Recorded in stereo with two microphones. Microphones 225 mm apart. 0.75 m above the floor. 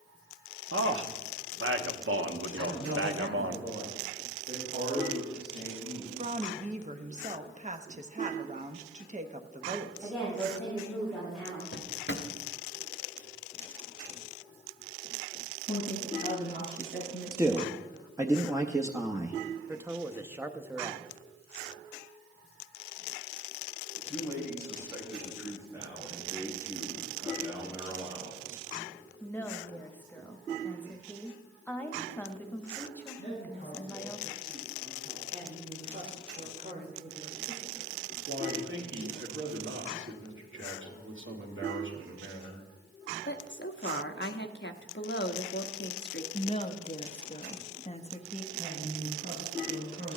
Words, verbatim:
Oh, vagabond with your vagabond. Brownie Beaver himself passed his hat around to take up the votes. Again, those things moved on the mound. Still, I didn't like his eye. Her tongue was as sharp as her axe. Two ladies suspected the truth now, and they too cut down their allowance. No, dearest girl, answered he. I have found the complete truth in my own. And you trust your courage with your decision. Why, thank you. I'd rather not, said Mister Jackson with some embarrassment in manner. But so far, I had kept below the fourteenth Street. No, dearest girl, answered he. And you trust your courage.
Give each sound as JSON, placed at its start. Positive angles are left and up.
{"t": 0.7, "sound": "a man speaking", "side_deg": -65, "distance_m": 1.2}
{"t": 2.6, "sound": "a man speaking", "side_deg": -45, "distance_m": 4.0}
{"t": 4.5, "sound": "a man speaking", "side_deg": -55, "distance_m": 6.0}
{"t": 6.2, "sound": "a woman speaking", "side_deg": -35, "distance_m": 0.9}
{"t": 10.0, "sound": "a woman speaking", "side_deg": 0, "distance_m": 4.5}
{"t": 11.7, "sound": "a drawer", "side_deg": 55, "distance_m": 1.0}
{"t": 15.7, "sound": "a woman speaking", "side_deg": 45, "distance_m": 6.0}
{"t": 17.3, "sound": "a man speaking", "side_deg": -15, "distance_m": 0.6}
{"t": 19.7, "sound": "a man speaking", "side_deg": -10, "distance_m": 0.8}
{"t": 24.0, "sound": "a man speaking", "side_deg": -15, "distance_m": 4.5}
{"t": 29.2, "sound": "a woman speaking", "side_deg": 10, "distance_m": 1.2}
{"t": 33.2, "sound": "a man speaking", "side_deg": 30, "distance_m": 6.0}
{"t": 35.3, "sound": "a woman speaking", "side_deg": -35, "distance_m": 3.0}
{"t": 38.3, "sound": "a man speaking", "side_deg": -60, "distance_m": 2.0}
{"t": 43.3, "sound": "a woman speaking", "side_deg": 55, "distance_m": 0.9}
{"t": 46.3, "sound": "a woman speaking", "side_deg": 30, "distance_m": 0.8}
{"t": 48.5, "sound": "a woman speaking", "side_deg": -45, "distance_m": 4.5}